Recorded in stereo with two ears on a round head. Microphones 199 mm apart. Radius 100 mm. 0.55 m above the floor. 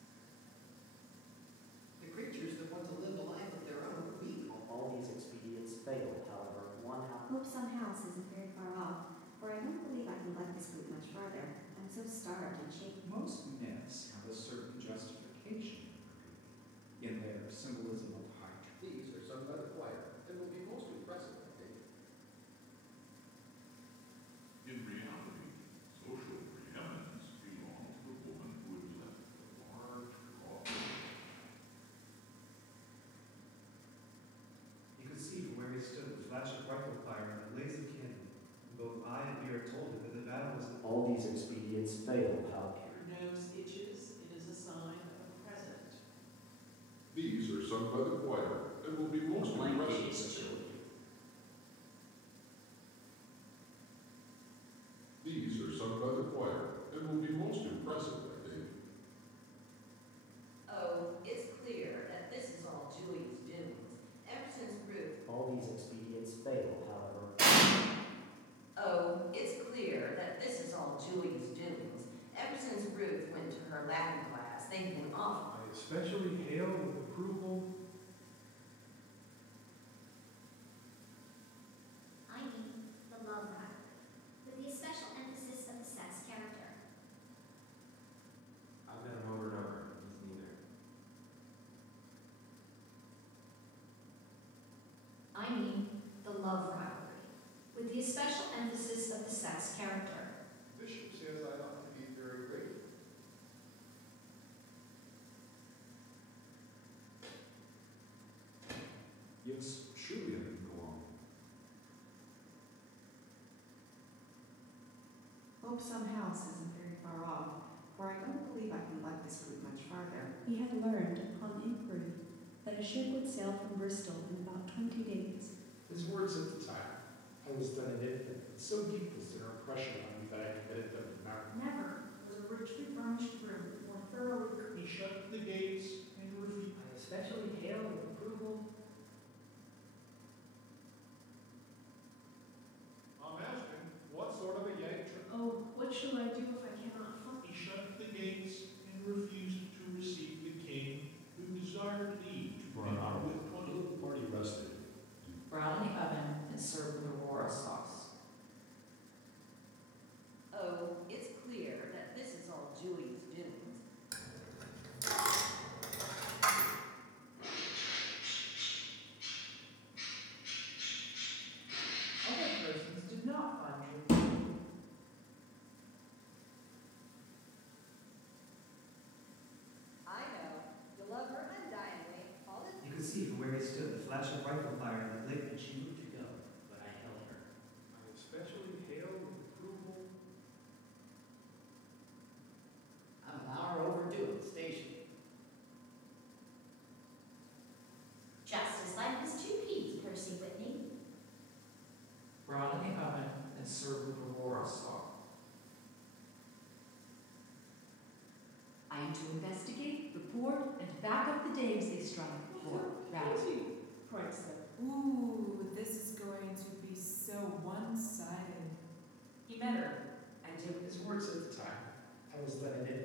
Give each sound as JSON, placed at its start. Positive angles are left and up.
{"t": 2.0, "sound": "a man speaking", "side_deg": -70, "distance_m": 1.6}
{"t": 4.7, "sound": "a man speaking", "side_deg": 0, "distance_m": 0.9}
{"t": 7.3, "sound": "a woman speaking", "side_deg": -20, "distance_m": 0.8}
{"t": 13.0, "sound": "a man speaking", "side_deg": -25, "distance_m": 1.0}
{"t": 18.8, "sound": "a man speaking", "side_deg": -30, "distance_m": 1.3}
{"t": 24.6, "sound": "a man speaking", "side_deg": 65, "distance_m": 2.0}
{"t": 30.6, "sound": "an explosion", "side_deg": 40, "distance_m": 1.2}
{"t": 35.0, "sound": "a man speaking", "side_deg": -50, "distance_m": 1.9}
{"t": 40.8, "sound": "a man speaking", "side_deg": 25, "distance_m": 0.9}
{"t": 42.7, "sound": "a woman speaking", "side_deg": -15, "distance_m": 1.2}
{"t": 47.1, "sound": "a man speaking", "side_deg": 10, "distance_m": 1.6}
{"t": 49.4, "sound": "a man speaking", "side_deg": -20, "distance_m": 1.0}
{"t": 55.2, "sound": "a man speaking", "side_deg": -25, "distance_m": 1.5}
{"t": 60.7, "sound": "a woman speaking", "side_deg": -50, "distance_m": 1.9}
{"t": 65.3, "sound": "a man speaking", "side_deg": 25, "distance_m": 0.7}
{"t": 67.4, "sound": "an explosion", "side_deg": -45, "distance_m": 1.2}
{"t": 68.8, "sound": "a woman speaking", "side_deg": 50, "distance_m": 1.2}
{"t": 75.5, "sound": "a man speaking", "side_deg": -20, "distance_m": 0.8}
{"t": 82.3, "sound": "a woman speaking", "side_deg": 60, "distance_m": 1.8}
{"t": 88.9, "sound": "a man speaking", "side_deg": 45, "distance_m": 1.6}
{"t": 95.3, "sound": "a woman speaking", "side_deg": -35, "distance_m": 1.3}
{"t": 100.7, "sound": "a man speaking", "side_deg": -25, "distance_m": 1.6}
{"t": 107.2, "sound": "a microwave", "side_deg": -15, "distance_m": 0.6}
{"t": 109.4, "sound": "a man speaking", "side_deg": 15, "distance_m": 0.6}
{"t": 115.6, "sound": "a woman speaking", "side_deg": -15, "distance_m": 1.2}
{"t": 120.5, "sound": "a woman speaking", "side_deg": -20, "distance_m": 0.7}
{"t": 125.9, "sound": "a man speaking", "side_deg": 30, "distance_m": 1.2}
{"t": 131.5, "sound": "a woman speaking", "side_deg": -50, "distance_m": 1.4}
{"t": 134.7, "sound": "a man speaking", "side_deg": -15, "distance_m": 1.1}
{"t": 136.8, "sound": "a man speaking", "side_deg": 15, "distance_m": 1.1}
{"t": 143.2, "sound": "a man speaking", "side_deg": -40, "distance_m": 1.2}
{"t": 145.3, "sound": "a woman speaking", "side_deg": 60, "distance_m": 1.8}
{"t": 147.4, "sound": "a man speaking", "side_deg": -35, "distance_m": 1.0}
{"t": 152.7, "sound": "a man speaking", "side_deg": 25, "distance_m": 0.9}
{"t": 155.5, "sound": "a woman speaking", "side_deg": 25, "distance_m": 1.6}
{"t": 160.5, "sound": "a woman speaking", "side_deg": -30, "distance_m": 0.7}
{"t": 164.1, "sound": "a dropped coin", "side_deg": -20, "distance_m": 0.5}
{"t": 167.4, "sound": "a bird", "side_deg": 50, "distance_m": 1.1}
{"t": 172.2, "sound": "a woman speaking", "side_deg": -45, "distance_m": 0.9}
{"t": 174.1, "sound": "a thud", "side_deg": 35, "distance_m": 1.4}
{"t": 180.1, "sound": "a woman speaking", "side_deg": 10, "distance_m": 0.7}
{"t": 182.8, "sound": "a man speaking", "side_deg": -55, "distance_m": 2.0}
{"t": 185.4, "sound": "a man speaking", "side_deg": -30, "distance_m": 1.8}
{"t": 187.9, "sound": "a man speaking", "side_deg": 60, "distance_m": 1.3}
{"t": 193.2, "sound": "a man speaking", "side_deg": -35, "distance_m": 1.1}
{"t": 198.5, "sound": "a woman speaking", "side_deg": -50, "distance_m": 1.9}
{"t": 202.5, "sound": "a woman speaking", "side_deg": -50, "distance_m": 1.6}
{"t": 208.9, "sound": "a woman speaking", "side_deg": 15, "distance_m": 0.7}
{"t": 212.5, "sound": "a woman speaking", "side_deg": -35, "distance_m": 0.7}
{"t": 214.8, "sound": "a woman speaking", "side_deg": -20, "distance_m": 0.7}
{"t": 219.5, "sound": "a woman speaking", "side_deg": -10, "distance_m": 1.7}
{"t": 220.8, "sound": "a man speaking", "side_deg": 40, "distance_m": 1.7}